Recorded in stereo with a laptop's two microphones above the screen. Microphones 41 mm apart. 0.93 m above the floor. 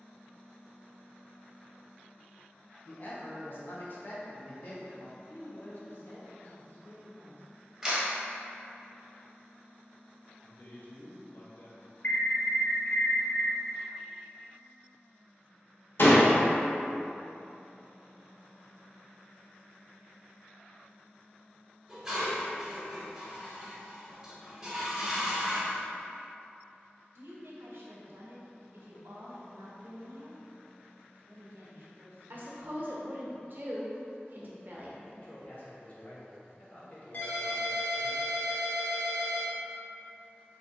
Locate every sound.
2.9 s a woman speaking: 45° left (ahead or behind), 0.9 m; by 5.1 s 30° left (ahead or behind), 1.3 m
5.2 s a woman speaking: 50° left (ahead or behind), 1.0 m
7.8 s a camera shutter: 15° right (ahead or behind), 1.3 m
10.4 s a man speaking: 45° left (ahead or behind), 0.7 m
12.0 s an alarm: 50° left (ahead or behind), 0.6 m
16.0 s a door slam: 60° left (ahead or behind), 0.6 m
21.9 s dishes clattering: 15° right (ahead or behind), 1.8 m
27.1 s a woman speaking: 65° right (ahead or behind), 0.7 m
32.3 s a woman speaking: 50° right (ahead or behind), 0.6 m
35.0 s a man speaking: 45° left (ahead or behind), 0.9 m
37.1 s a ringtone: 45° left (ahead or behind), 0.9 m